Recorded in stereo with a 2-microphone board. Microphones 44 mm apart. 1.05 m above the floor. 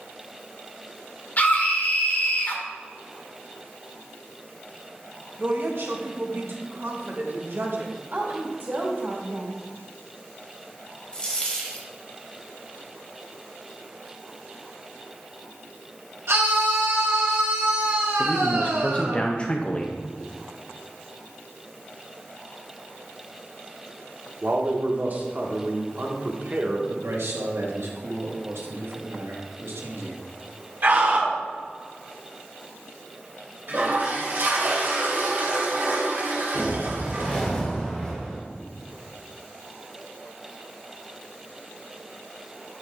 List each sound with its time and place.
1.4 s a scream: 40° left (ahead or behind), 1.3 m
5.4 s a woman speaking: 60° right (ahead or behind), 1.6 m
8.1 s a woman speaking: 50° right (ahead or behind), 3 m
11.1 s a dropped coin: 25° left (ahead or behind), 1.4 m
16.3 s a scream: 85° right, 1.8 m
18.2 s a man speaking: 30° left (ahead or behind), 0.6 m
24.4 s a man speaking: 45° right (ahead or behind), 1.3 m
26.9 s a man speaking: 80° right, 1.6 m
30.8 s a scream: 45° right (ahead or behind), 1.4 m
33.7 s a toilet flushing: 55° right (ahead or behind), 2.5 m
36.5 s a whoosh: 25° left (ahead or behind), 2.5 m